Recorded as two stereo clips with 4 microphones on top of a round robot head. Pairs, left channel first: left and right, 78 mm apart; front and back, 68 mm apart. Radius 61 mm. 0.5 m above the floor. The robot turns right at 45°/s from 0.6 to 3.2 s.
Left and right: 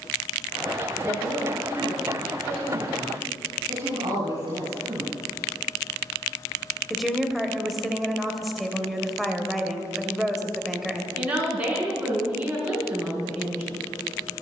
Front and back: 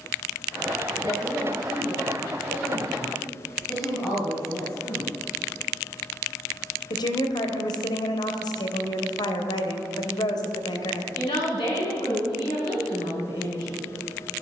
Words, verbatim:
The junior partner was sitting at an office table near the fire writing, but he rose as the banker entered. In our daily room, he had left a note in it.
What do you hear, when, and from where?
1.0 s a woman speaking: 165° right, 3.5 m; by 5.1 s 70° right, 3.5 m
6.9 s a woman speaking: straight ahead, 2.5 m
11.2 s a woman speaking: 20° right, 6 m